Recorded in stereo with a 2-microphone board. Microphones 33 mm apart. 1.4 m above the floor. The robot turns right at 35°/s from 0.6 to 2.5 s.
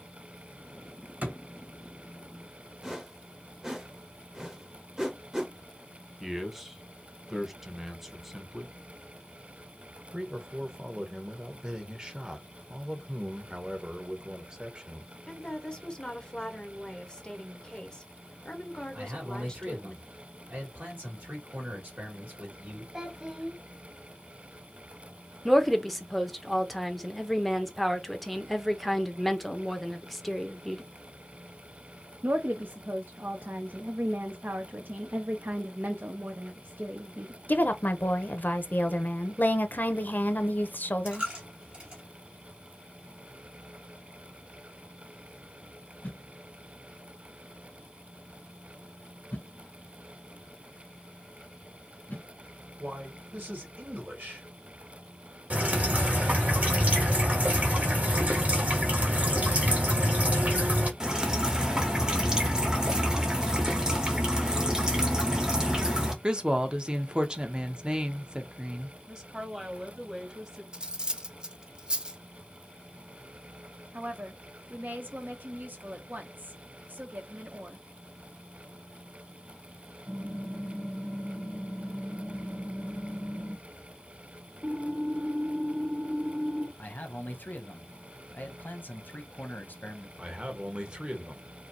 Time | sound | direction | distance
1.2 | a thud | 60° right (ahead or behind) | 2.5 m
2.8 | a whoosh | 15° right (ahead or behind) | 1.2 m
6.2 | a man speaking | 5° right (ahead or behind) | 1.0 m
10.1 | a man speaking | 25° right (ahead or behind) | 1.0 m
15.3 | a woman speaking | 25° left (ahead or behind) | 1.2 m
18.9 | a man speaking | 60° right (ahead or behind) | 2 m
22.9 | a child speaking | 25° right (ahead or behind) | 1.4 m
25.4 | a woman speaking | centre (ahead or behind) | 0.7 m
32.2 | a woman speaking | 75° right (ahead or behind) | 0.5 m
37.5 | a woman speaking | 70° left (ahead or behind) | 0.7 m
41.0 | a dropped coin | 45° right (ahead or behind) | 2.5 m
46.0 | a whoosh | 60° left (ahead or behind) | 2 m
52.8 | a man speaking | 65° right (ahead or behind) | 1.8 m
55.5 | dripping | 50° right (ahead or behind) | 1.4 m
61.0 | dripping | 20° right (ahead or behind) | 1.0 m
66.2 | a woman speaking | 25° right (ahead or behind) | 0.7 m
69.1 | a woman speaking | 25° right (ahead or behind) | 1.3 m
70.7 | cutlery clinking | 25° right (ahead or behind) | 0.5 m
73.9 | a woman speaking | 65° right (ahead or behind) | 1.0 m
80.1 | typing on a keyboard | 65° right (ahead or behind) | 1.7 m
86.8 | a man speaking | 75° left (ahead or behind) | 1.0 m
90.2 | a man speaking | 35° right (ahead or behind) | 1.1 m